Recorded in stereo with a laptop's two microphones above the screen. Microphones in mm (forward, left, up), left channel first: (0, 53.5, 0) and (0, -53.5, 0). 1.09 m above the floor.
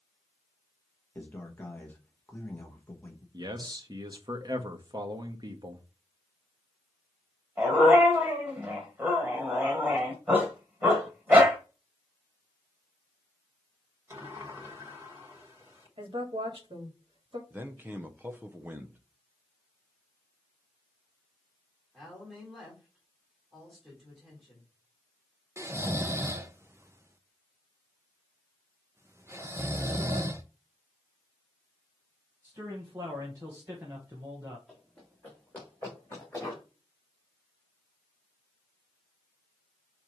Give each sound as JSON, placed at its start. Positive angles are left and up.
{"t": 1.1, "sound": "a man speaking", "side_deg": 15, "distance_m": 1.1}
{"t": 3.3, "sound": "a man speaking", "side_deg": -40, "distance_m": 1.5}
{"t": 7.6, "sound": "a dog barking", "side_deg": -15, "distance_m": 1.7}
{"t": 14.1, "sound": "a sliding door", "side_deg": -25, "distance_m": 2.0}
{"t": 16.0, "sound": "a woman speaking", "side_deg": -60, "distance_m": 2.0}
{"t": 17.5, "sound": "a man speaking", "side_deg": -15, "distance_m": 0.7}
{"t": 21.9, "sound": "a woman speaking", "side_deg": 0, "distance_m": 3.5}
{"t": 25.6, "sound": "snoring", "side_deg": -25, "distance_m": 0.8}
{"t": 32.4, "sound": "a man speaking", "side_deg": -25, "distance_m": 1.1}
{"t": 34.7, "sound": "running footsteps", "side_deg": 5, "distance_m": 3.5}